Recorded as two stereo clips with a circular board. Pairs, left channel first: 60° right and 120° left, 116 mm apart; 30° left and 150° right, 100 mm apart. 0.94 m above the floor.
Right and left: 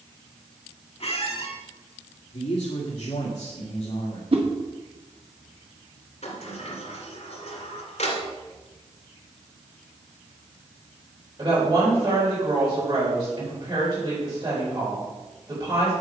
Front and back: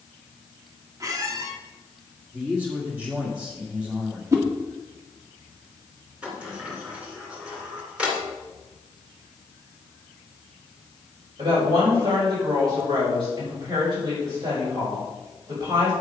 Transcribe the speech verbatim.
These were the joints in his armor. About one-third of the girls arose and prepared to leave the study hall. The pies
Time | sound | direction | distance
1.0 | a squeak | 95° right | 1.2 m
2.3 | a man speaking | 80° right | 1.8 m
4.3 | a whoosh | 150° left | 1.7 m
6.2 | a sliding door | 75° right | 2.5 m
11.4 | a woman speaking | 175° left | 4.5 m